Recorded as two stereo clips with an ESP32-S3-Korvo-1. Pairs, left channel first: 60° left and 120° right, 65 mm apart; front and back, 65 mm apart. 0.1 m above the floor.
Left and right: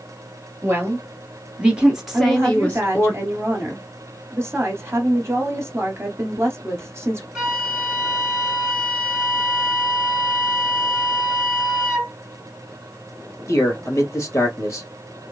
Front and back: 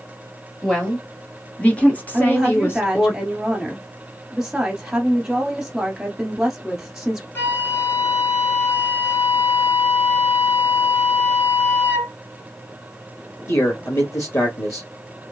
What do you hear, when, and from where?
0.6 s a woman speaking: 80° right, 1.7 m; by 3.1 s 25° left, 1.3 m
2.1 s a woman speaking: 100° right, 1.7 m
7.3 s a flute: 40° right, 1.8 m
13.5 s a man speaking: 25° left, 2 m